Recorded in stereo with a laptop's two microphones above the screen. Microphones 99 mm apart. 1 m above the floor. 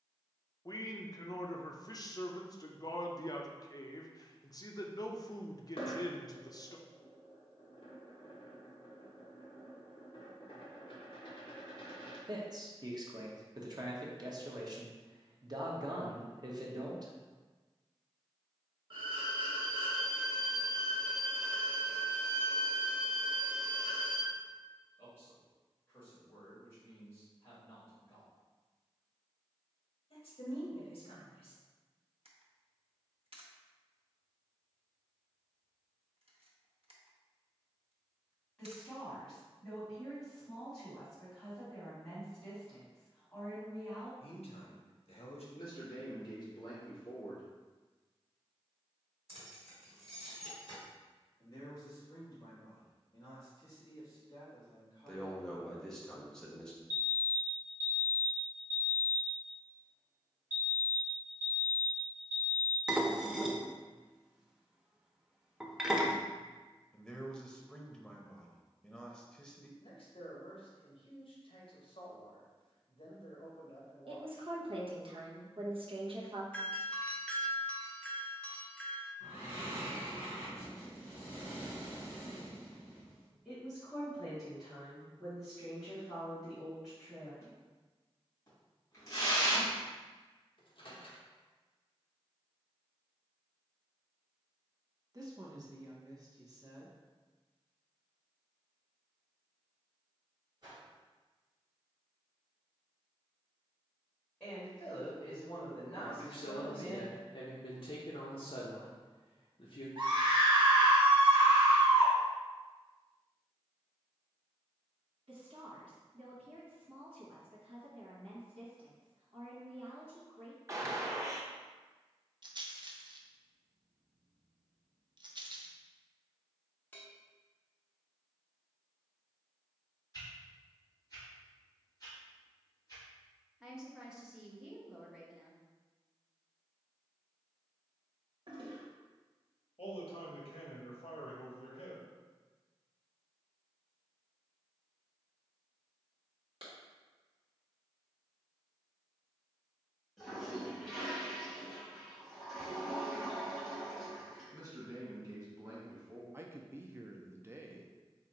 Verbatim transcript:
Queen can order her fish servants to guard the outer cave and see that no food gets into the stone. "Hits!" he exclaimed, with a triumphant gesticulation. "Doggone if it don't." Also, cursed word which means have not God. That's the meaning of his kindness. The stars, though appearing small to us because of their immense distance, are in reality. Meantime, the hellish. Mister Damon gazed blankly forward. And there was a spring to my body, an elasticity of step as I uncovered. They all know by this time, said Mister And there was a spring to my body, an elasticity. Next, they're immersed in huge tanks of salt water. Then they're opened up and washed. It was corn planting time when the stranger followed. It was corn planting time when the stranger followed the old trail. "This one is the youngest," he said. "And Philip is one of the nicest young men." Having been taken on suddenly, the funeral. The stars, though appearing small to us because of their immense distance, are in reality great. I am surprised to see you here, Lord Ravenel. All the time the cannon are firing over your head. Mister Damon gazed blankly forward. I could be here in the day.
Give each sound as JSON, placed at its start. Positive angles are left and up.
{"t": 0.7, "sound": "a man speaking", "side_deg": 40, "distance_m": 0.6}
{"t": 5.8, "sound": "a dropped coin", "side_deg": 60, "distance_m": 1.1}
{"t": 12.3, "sound": "a man speaking", "side_deg": -40, "distance_m": 0.9}
{"t": 18.9, "sound": "a violin", "side_deg": -55, "distance_m": 0.9}
{"t": 25.0, "sound": "a man speaking", "side_deg": 25, "distance_m": 2.0}
{"t": 30.1, "sound": "a woman speaking", "side_deg": 65, "distance_m": 1.7}
{"t": 32.2, "sound": "a camera shutter", "side_deg": -70, "distance_m": 0.7}
{"t": 38.6, "sound": "a woman speaking", "side_deg": 15, "distance_m": 1.8}
{"t": 44.2, "sound": "a man speaking", "side_deg": 85, "distance_m": 1.2}
{"t": 45.5, "sound": "a man speaking", "side_deg": 45, "distance_m": 2.0}
{"t": 49.3, "sound": "keys jangling", "side_deg": -75, "distance_m": 1.6}
{"t": 51.4, "sound": "a man speaking", "side_deg": 35, "distance_m": 1.7}
{"t": 55.1, "sound": "a man speaking", "side_deg": 5, "distance_m": 0.8}
{"t": 56.9, "sound": "a fire alarm", "side_deg": -20, "distance_m": 1.1}
{"t": 62.9, "sound": "dishes clattering", "side_deg": -5, "distance_m": 0.6}
{"t": 66.9, "sound": "a man speaking", "side_deg": 5, "distance_m": 0.7}
{"t": 69.8, "sound": "a man speaking", "side_deg": 65, "distance_m": 1.3}
{"t": 74.1, "sound": "a woman speaking", "side_deg": -65, "distance_m": 0.9}
{"t": 76.5, "sound": "a doorbell", "side_deg": 10, "distance_m": 0.6}
{"t": 79.2, "sound": "breathing", "side_deg": -25, "distance_m": 1.4}
{"t": 83.5, "sound": "a woman speaking", "side_deg": 0, "distance_m": 1.7}
{"t": 87.4, "sound": "a splash", "side_deg": 35, "distance_m": 1.9}
{"t": 90.6, "sound": "a microwave", "side_deg": 60, "distance_m": 1.1}
{"t": 95.1, "sound": "a woman speaking", "side_deg": -40, "distance_m": 0.9}
{"t": 100.6, "sound": "a whoosh", "side_deg": -45, "distance_m": 1.6}
{"t": 104.4, "sound": "a woman speaking", "side_deg": 20, "distance_m": 1.9}
{"t": 106.0, "sound": "a man speaking", "side_deg": 65, "distance_m": 0.7}
{"t": 110.0, "sound": "a scream", "side_deg": -45, "distance_m": 1.4}
{"t": 115.3, "sound": "a woman speaking", "side_deg": -55, "distance_m": 1.1}
{"t": 120.7, "sound": "a gunshot", "side_deg": -30, "distance_m": 0.8}
{"t": 122.4, "sound": "a rattle", "side_deg": -50, "distance_m": 0.5}
{"t": 126.9, "sound": "a bell", "side_deg": 20, "distance_m": 0.7}
{"t": 130.1, "sound": "a whoosh", "side_deg": 35, "distance_m": 2.0}
{"t": 133.6, "sound": "a woman speaking", "side_deg": -5, "distance_m": 0.8}
{"t": 138.5, "sound": "a toilet flushing", "side_deg": -50, "distance_m": 1.0}
{"t": 139.8, "sound": "a man speaking", "side_deg": 70, "distance_m": 1.2}
{"t": 146.6, "sound": "a clap", "side_deg": -60, "distance_m": 1.3}
{"t": 150.2, "sound": "a toilet flushing", "side_deg": 5, "distance_m": 1.1}
{"t": 154.5, "sound": "a man speaking", "side_deg": -35, "distance_m": 1.6}
{"t": 156.3, "sound": "a man speaking", "side_deg": -25, "distance_m": 0.5}